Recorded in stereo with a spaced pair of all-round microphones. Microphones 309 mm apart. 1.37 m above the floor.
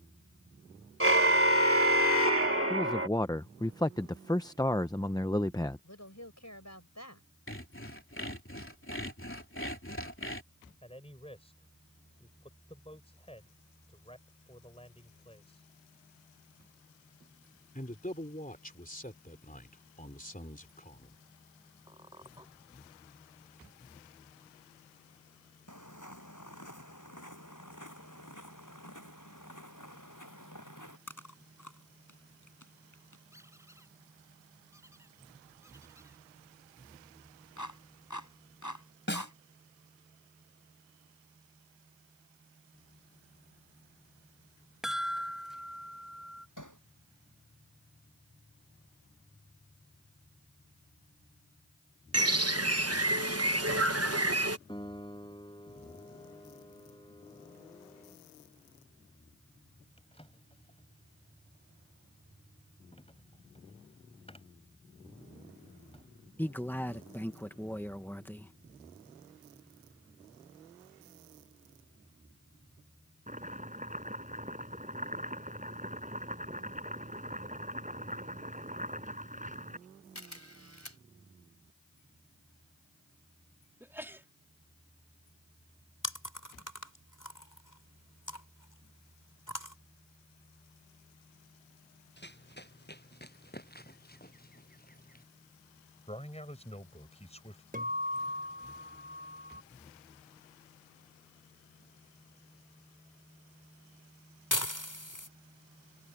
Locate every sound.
1.0 s a car horn: 45° right (ahead or behind); by 3.1 s 40° right (ahead or behind)
2.7 s a man speaking: 15° left (ahead or behind)
5.8 s a woman speaking: 60° left (ahead or behind)
7.5 s sawing: 40° left (ahead or behind)
10.8 s a man speaking: 20° left (ahead or behind)
17.8 s a man speaking: 25° left (ahead or behind)
21.9 s a squeak: 15° right (ahead or behind)
25.7 s footsteps: 75° left (ahead or behind); by 31.0 s 80° left
31.1 s chewing: 80° left
33.3 s a squeak: 10° right (ahead or behind)
37.6 s a clap: 75° left (ahead or behind)
39.1 s a snare drum: 35° left (ahead or behind)
44.8 s a chime: centre (ahead or behind)
46.6 s hammering: 80° left
52.1 s a bird: 50° right (ahead or behind)
54.7 s a piano: 15° left (ahead or behind)
60.0 s a drawer: 20° left (ahead or behind)
66.4 s a man speaking: 5° left (ahead or behind)
73.3 s chopping: 25° right (ahead or behind)
80.2 s a camera shutter: 60° left (ahead or behind)
83.8 s a sneeze: 5° right (ahead or behind)
86.0 s chewing: 90° left
92.2 s running footsteps: 35° left (ahead or behind); by 95.2 s 30° left (ahead or behind)
96.1 s a man speaking: 20° left (ahead or behind)
97.7 s a guitar: 30° right (ahead or behind)
104.5 s dishes clattering: 80° left